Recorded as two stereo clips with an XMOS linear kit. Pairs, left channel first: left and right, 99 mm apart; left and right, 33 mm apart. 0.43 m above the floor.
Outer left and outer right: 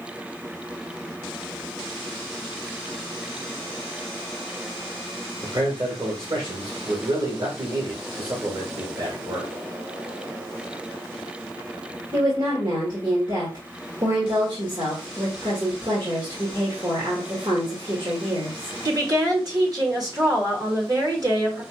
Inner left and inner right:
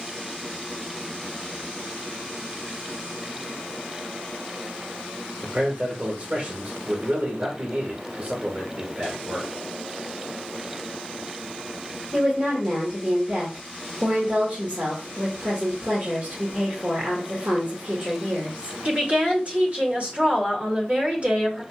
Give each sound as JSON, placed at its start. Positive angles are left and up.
{"t": 5.4, "sound": "a man speaking", "side_deg": -50, "distance_m": 1.6}
{"t": 12.1, "sound": "a woman speaking", "side_deg": -50, "distance_m": 2.0}
{"t": 18.9, "sound": "a woman speaking", "side_deg": -40, "distance_m": 1.7}